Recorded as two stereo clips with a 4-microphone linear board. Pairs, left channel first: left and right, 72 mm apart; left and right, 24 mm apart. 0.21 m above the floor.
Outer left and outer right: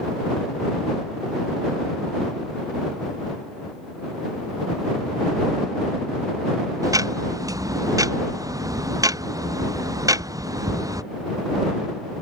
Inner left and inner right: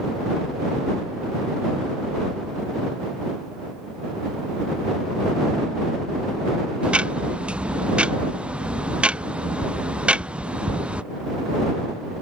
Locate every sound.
6.8 s ticking: 55° right (ahead or behind)